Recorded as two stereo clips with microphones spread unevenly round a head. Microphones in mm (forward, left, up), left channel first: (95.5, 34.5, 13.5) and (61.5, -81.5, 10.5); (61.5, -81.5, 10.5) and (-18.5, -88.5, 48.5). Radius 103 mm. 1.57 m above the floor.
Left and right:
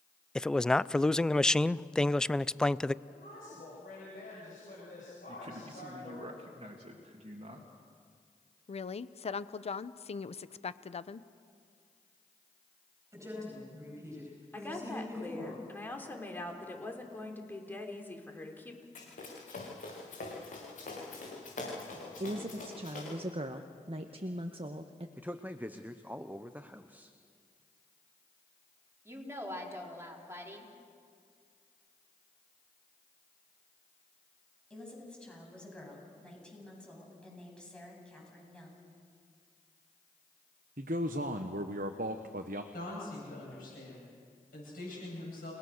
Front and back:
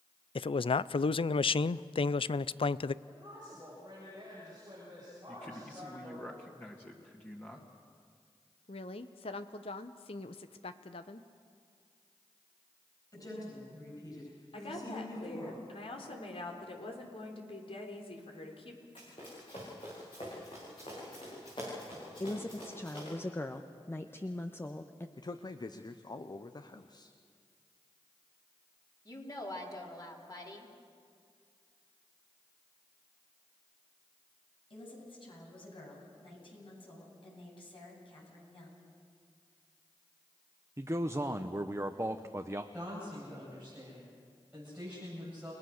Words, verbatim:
If it was not for losing the machine, the Englishman explained to the Impossible for any man to swim this You far, could easily so recognize it, could you not? Really? Said Uncle John, seeing it was expected of him. The gentleman repeated, I "Have you got seen it that clear, before?" and I also made out that it wasn't going to be dead easy for her to keep Elizabeth's child was a girl, nineteen months old, and I took my visitors all over the house. You know I don't allow fighting. Elizabeth's child was a girl, nineteen months old, and named Sarah Catherine Young. He goes on where we are balked by the Don seemed to understand, and stationing himself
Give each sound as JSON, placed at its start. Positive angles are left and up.
{"t": 0.3, "sound": "a man speaking", "azimuth_deg": -10, "distance_m": 0.6}
{"t": 3.0, "sound": "a woman speaking", "azimuth_deg": 115, "distance_m": 6.5}
{"t": 5.3, "sound": "a man speaking", "azimuth_deg": -65, "distance_m": 2.0}
{"t": 8.7, "sound": "a woman speaking", "azimuth_deg": 40, "distance_m": 0.8}
{"t": 13.1, "sound": "a woman speaking", "azimuth_deg": -40, "distance_m": 10.0}
{"t": 14.5, "sound": "a woman speaking", "azimuth_deg": 0, "distance_m": 4.0}
{"t": 18.9, "sound": "running footsteps", "azimuth_deg": 65, "distance_m": 7.0}
{"t": 22.2, "sound": "a woman speaking", "azimuth_deg": -70, "distance_m": 1.1}
{"t": 25.2, "sound": "a man speaking", "azimuth_deg": -30, "distance_m": 0.9}
{"t": 29.1, "sound": "a woman speaking", "azimuth_deg": -35, "distance_m": 4.5}
{"t": 34.7, "sound": "a woman speaking", "azimuth_deg": -10, "distance_m": 9.0}
{"t": 40.8, "sound": "a man speaking", "azimuth_deg": -125, "distance_m": 0.9}
{"t": 42.7, "sound": "a woman speaking", "azimuth_deg": 105, "distance_m": 9.5}